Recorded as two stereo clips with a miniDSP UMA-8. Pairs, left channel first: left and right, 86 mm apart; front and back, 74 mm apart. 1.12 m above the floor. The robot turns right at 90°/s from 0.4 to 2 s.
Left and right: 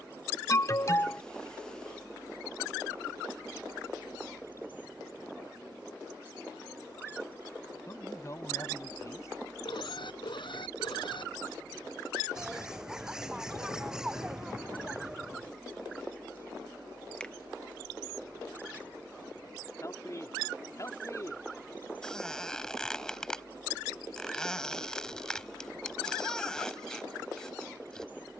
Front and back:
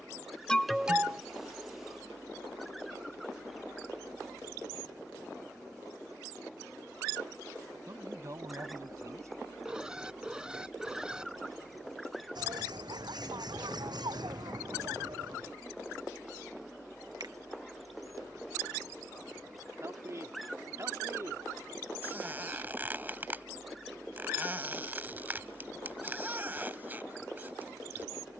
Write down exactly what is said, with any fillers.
Don't you know we're having tea? Help me! Help me!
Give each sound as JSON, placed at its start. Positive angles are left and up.
{"t": 0.5, "sound": "an alarm", "azimuth_deg": 70}
{"t": 7.9, "sound": "a man speaking", "azimuth_deg": 140}
{"t": 9.7, "sound": "an alarm", "azimuth_deg": 100}
{"t": 12.3, "sound": "a bird", "azimuth_deg": -175}
{"t": 17.2, "sound": "a finger snap", "azimuth_deg": 165}
{"t": 19.8, "sound": "a man speaking", "azimuth_deg": 135}
{"t": 22.0, "sound": "a squeak", "azimuth_deg": 165}